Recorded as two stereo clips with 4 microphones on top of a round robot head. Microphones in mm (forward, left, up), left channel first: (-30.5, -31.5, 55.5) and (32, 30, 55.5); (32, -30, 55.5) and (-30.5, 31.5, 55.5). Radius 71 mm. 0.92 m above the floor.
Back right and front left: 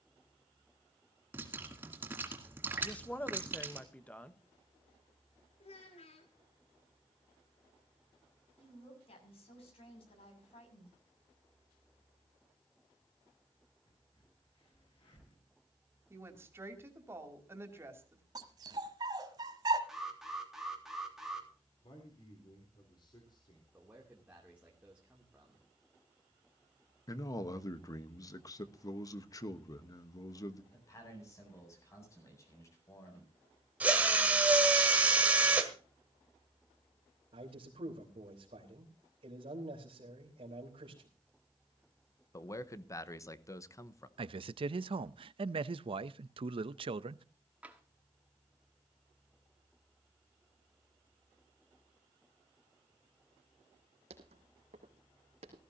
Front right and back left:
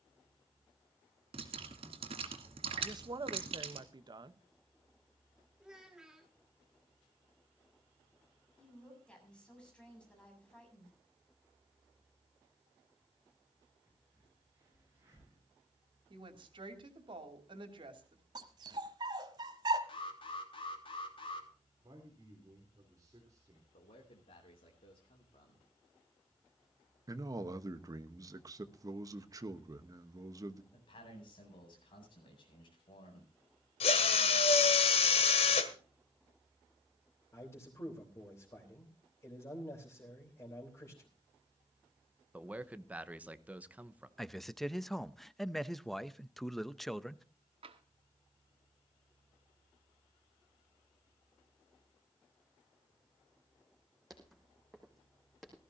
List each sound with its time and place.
1.3 s dripping: 115° left, 2.5 m
2.8 s a woman speaking: 155° left, 1.0 m
5.6 s a child speaking: 140° right, 1.8 m
8.6 s a woman speaking: 125° right, 7 m
13.9 s a crack: 165° right, 9 m
16.1 s a woman speaking: 110° left, 2.5 m
18.4 s a dog barking: 90° left, 1.4 m
19.9 s an alarm: 40° right, 3.5 m
21.8 s a man speaking: 175° right, 3.5 m
23.7 s a man speaking: 30° right, 3 m
27.1 s a man speaking: straight behind, 1.1 m
30.7 s a man speaking: 75° right, 7.5 m
33.8 s a drill: 30° right, 1.6 m
37.3 s a man speaking: 15° left, 3.5 m
42.3 s a man speaking: 160° right, 1.0 m
44.2 s a man speaking: 45° left, 0.6 m
47.6 s tapping: 120° left, 1.7 m
54.1 s footsteps: 45° left, 3 m